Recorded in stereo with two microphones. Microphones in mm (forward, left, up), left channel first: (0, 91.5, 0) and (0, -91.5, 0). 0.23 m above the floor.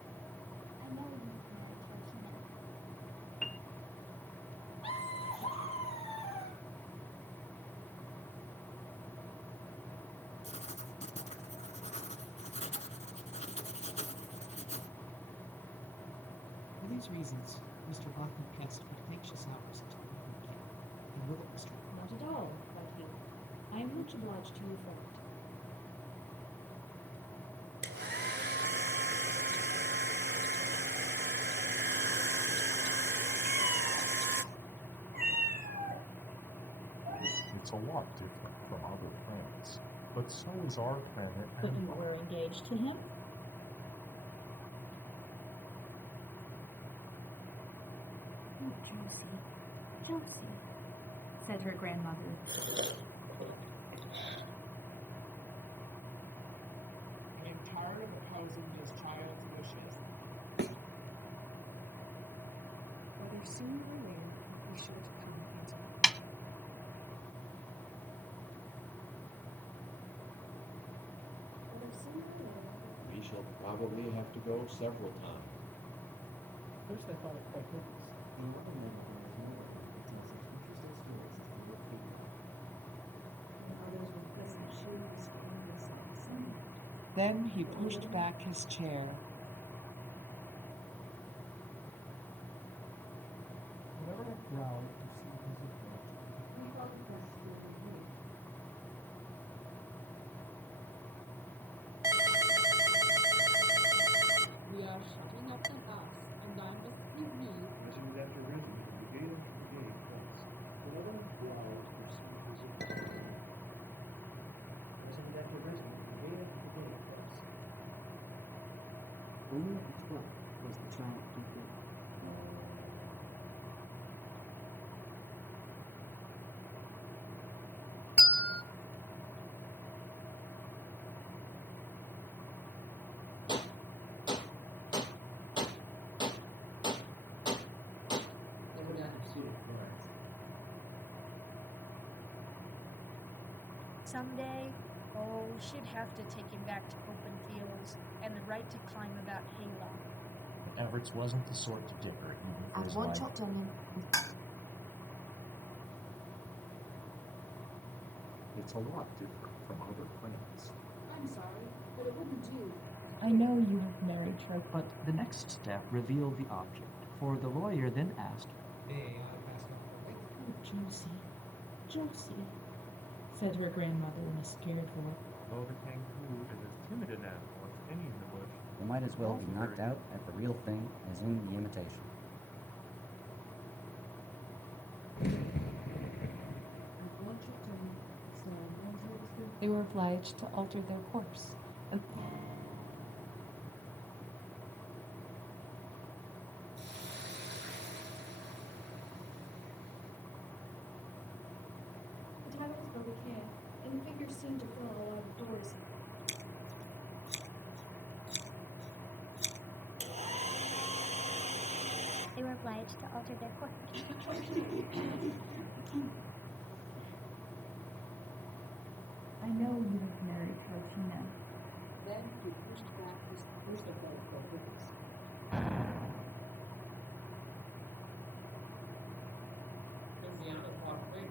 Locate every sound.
0.8 s a woman speaking: 25° right (ahead or behind), 1.9 m
3.4 s a piano: 5° left (ahead or behind), 0.8 m
4.8 s laughter: 35° left (ahead or behind), 6.5 m
10.4 s writing: 35° left (ahead or behind), 1.6 m
16.8 s a man speaking: 35° left (ahead or behind), 2.0 m
21.9 s a woman speaking: 40° left (ahead or behind), 5 m
27.8 s a hair dryer: 70° right (ahead or behind), 0.9 m
33.4 s a cat meowing: 60° right (ahead or behind), 3.5 m
37.5 s a man speaking: 25° left (ahead or behind), 1.1 m
41.6 s a woman speaking: 30° left (ahead or behind), 3 m
48.6 s a woman speaking: 10° left (ahead or behind), 1.8 m
52.5 s a gasp: 80° right, 3.5 m
57.4 s a woman speaking: 45° right (ahead or behind), 2 m
60.6 s a thud: 70° right (ahead or behind), 2 m
63.2 s a woman speaking: 60° right (ahead or behind), 1.8 m
66.0 s a snare drum: 5° left (ahead or behind), 0.7 m
71.7 s a woman speaking: 45° right (ahead or behind), 8.5 m
73.0 s a man speaking: 35° left (ahead or behind), 6.5 m
76.8 s a man speaking: 10° right (ahead or behind), 1.0 m
78.4 s a man speaking: 75° right (ahead or behind), 5 m
83.6 s a woman speaking: 35° right (ahead or behind), 7 m
87.2 s a woman speaking: 35° right (ahead or behind), 1.1 m
94.0 s a man speaking: 15° left (ahead or behind), 1.5 m
96.5 s a woman speaking: 70° right (ahead or behind), 9.5 m
102.0 s a ringtone: 15° right (ahead or behind), 0.6 m
104.7 s a woman speaking: 30° right (ahead or behind), 3.5 m
107.8 s a man speaking: 70° right (ahead or behind), 5 m
110.8 s a man speaking: 70° right (ahead or behind), 6.5 m
112.8 s a clink: 65° right (ahead or behind), 4 m
115.0 s a man speaking: 60° right (ahead or behind), 9 m
119.5 s a man speaking: 10° right (ahead or behind), 3.5 m
122.2 s a guitar: 55° right (ahead or behind), 5.5 m
128.2 s a bell: 5° left (ahead or behind), 0.9 m
133.5 s a gunshot: 25° left (ahead or behind), 3 m
138.8 s a man speaking: 75° right (ahead or behind), 6 m
144.1 s a woman speaking: centre (ahead or behind), 1.1 m
150.7 s a man speaking: 25° right (ahead or behind), 1.6 m
152.7 s a woman speaking: 20° right (ahead or behind), 2.0 m
154.1 s dishes clattering: 20° left (ahead or behind), 0.6 m
158.6 s a man speaking: 20° left (ahead or behind), 3 m
161.1 s a woman speaking: 15° left (ahead or behind), 7.5 m
163.2 s a woman speaking: 30° right (ahead or behind), 1.1 m
164.7 s a man speaking: 5° left (ahead or behind), 1.6 m
168.7 s a man speaking: 65° right (ahead or behind), 6 m
170.4 s a woman speaking: 35° left (ahead or behind), 3 m
175.2 s a man speaking: 10° left (ahead or behind), 1.0 m
178.8 s a man speaking: 15° right (ahead or behind), 1.0 m
185.2 s a crack: 70° left (ahead or behind), 0.8 m
187.0 s a woman speaking: 55° left (ahead or behind), 3.5 m
189.6 s a woman speaking: 30° right (ahead or behind), 1.3 m
192.1 s a guitar: 30° right (ahead or behind), 3.5 m
196.8 s a hiss: 75° right (ahead or behind), 4 m
202.4 s a woman speaking: 35° left (ahead or behind), 3.5 m
206.3 s scissors: 75° left (ahead or behind), 2 m
210.0 s a hair dryer: 40° right (ahead or behind), 3.5 m
212.4 s a woman speaking: 5° left (ahead or behind), 1.1 m
213.8 s throat clearing: 35° right (ahead or behind), 6.5 m
219.4 s a woman speaking: 10° right (ahead or behind), 1.8 m
222.0 s a woman speaking: 30° left (ahead or behind), 7.5 m
223.5 s a man speaking: 80° right, 5.5 m
225.5 s an explosion: centre (ahead or behind), 0.9 m
230.2 s a woman speaking: 80° right, 9 m